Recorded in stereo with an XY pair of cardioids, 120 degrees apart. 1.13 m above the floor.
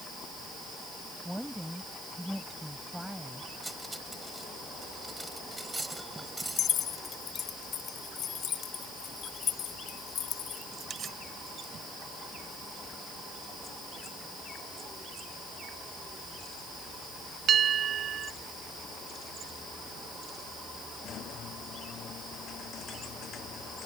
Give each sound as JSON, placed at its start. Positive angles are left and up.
{"t": 1.2, "sound": "a woman speaking", "azimuth_deg": 0}
{"t": 3.6, "sound": "cutlery clinking", "azimuth_deg": -10}
{"t": 6.6, "sound": "keys jangling", "azimuth_deg": 55}
{"t": 10.7, "sound": "keys jangling", "azimuth_deg": -40}
{"t": 17.5, "sound": "a bell", "azimuth_deg": -50}
{"t": 21.0, "sound": "a squeak", "azimuth_deg": 55}